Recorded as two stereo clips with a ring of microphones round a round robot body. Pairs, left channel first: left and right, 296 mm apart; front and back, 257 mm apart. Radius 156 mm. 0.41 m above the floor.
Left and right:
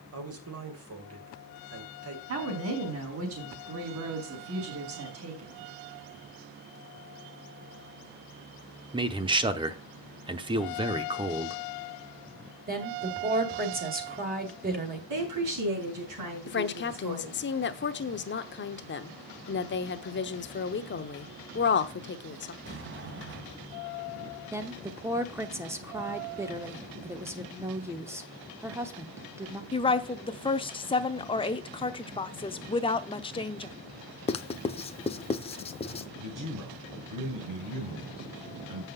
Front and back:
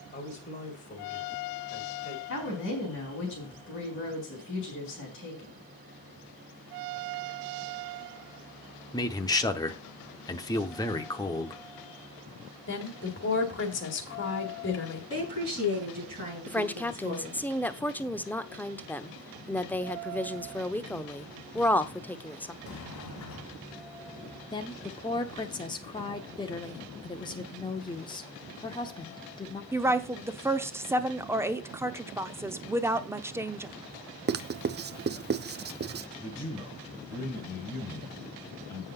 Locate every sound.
0.1 s a man speaking: 60° right, 2 m
2.3 s a woman speaking: 45° right, 3.5 m
8.9 s a man speaking: 45° right, 0.9 m
12.7 s a woman speaking: 35° right, 2.5 m
15.1 s a woman speaking: 115° right, 6.5 m
16.5 s a woman speaking: 80° left, 0.9 m
22.6 s a sliding door: 40° right, 1.7 m
24.5 s a woman speaking: 25° right, 0.9 m
29.7 s a woman speaking: 120° left, 0.8 m
34.3 s writing: 150° left, 0.6 m
36.2 s a man speaking: 80° right, 2.5 m